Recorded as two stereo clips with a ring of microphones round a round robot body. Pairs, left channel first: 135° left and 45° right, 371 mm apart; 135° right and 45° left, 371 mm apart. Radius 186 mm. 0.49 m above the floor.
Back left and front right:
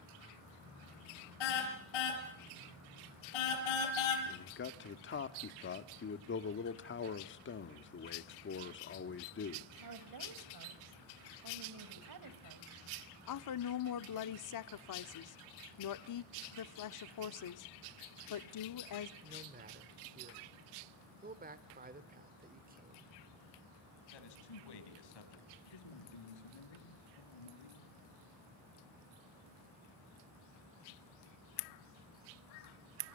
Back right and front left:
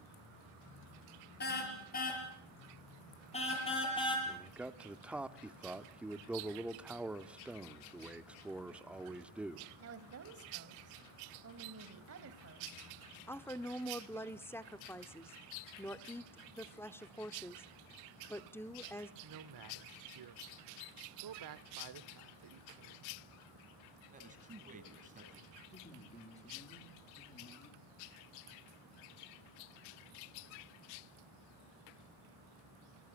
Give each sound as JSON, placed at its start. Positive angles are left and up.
{"t": 1.4, "sound": "a car horn", "azimuth_deg": 160, "distance_m": 4.5}
{"t": 4.3, "sound": "a man speaking", "azimuth_deg": 130, "distance_m": 1.0}
{"t": 9.8, "sound": "a woman speaking", "azimuth_deg": -5, "distance_m": 2.5}
{"t": 13.3, "sound": "a woman speaking", "azimuth_deg": 145, "distance_m": 0.9}
{"t": 19.2, "sound": "a man speaking", "azimuth_deg": 20, "distance_m": 1.2}
{"t": 24.1, "sound": "a man speaking", "azimuth_deg": 115, "distance_m": 4.0}
{"t": 25.7, "sound": "a man speaking", "azimuth_deg": 150, "distance_m": 7.5}